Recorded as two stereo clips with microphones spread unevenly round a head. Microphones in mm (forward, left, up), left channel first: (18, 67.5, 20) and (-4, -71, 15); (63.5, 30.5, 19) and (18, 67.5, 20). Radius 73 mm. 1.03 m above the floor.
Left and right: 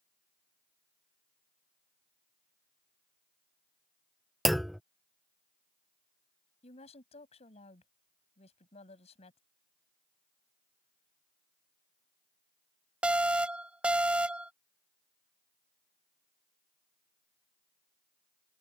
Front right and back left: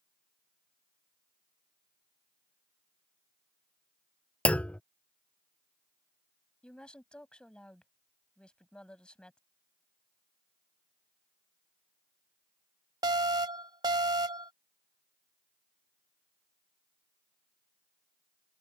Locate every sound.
4.5 s a clunk: 15° right
6.6 s a woman speaking: 35° left
13.0 s an alarm: straight behind